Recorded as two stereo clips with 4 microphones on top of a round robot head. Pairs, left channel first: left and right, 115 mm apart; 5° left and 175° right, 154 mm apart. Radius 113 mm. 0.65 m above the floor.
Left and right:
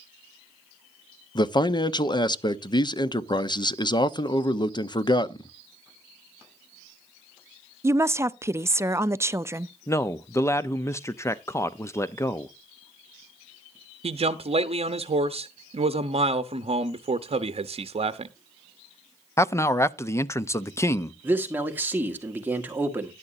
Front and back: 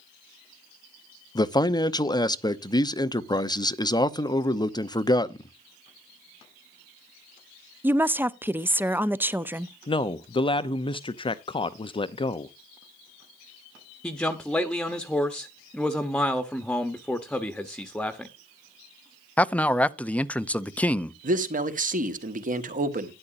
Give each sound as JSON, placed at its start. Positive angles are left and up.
{"t": 1.4, "sound": "a man speaking", "azimuth_deg": 55, "distance_m": 0.9}
{"t": 7.8, "sound": "a woman speaking", "azimuth_deg": -115, "distance_m": 0.5}
{"t": 9.9, "sound": "a man speaking", "azimuth_deg": 35, "distance_m": 0.7}
{"t": 14.0, "sound": "a man speaking", "azimuth_deg": -80, "distance_m": 0.9}
{"t": 19.4, "sound": "a man speaking", "azimuth_deg": 70, "distance_m": 0.7}
{"t": 21.2, "sound": "a man speaking", "azimuth_deg": -165, "distance_m": 1.5}